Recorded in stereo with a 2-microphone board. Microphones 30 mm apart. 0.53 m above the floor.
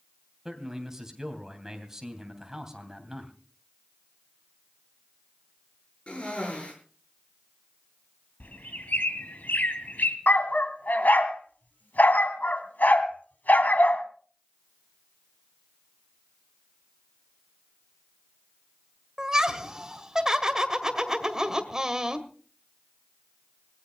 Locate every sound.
0.5 s a man speaking: 20° right (ahead or behind), 3 m
6.1 s a cough: 40° left (ahead or behind), 7.5 m
8.4 s a bird: 75° left (ahead or behind), 1.9 m
10.3 s a dog barking: 90° left, 1.4 m
19.2 s laughter: 25° right (ahead or behind), 1.8 m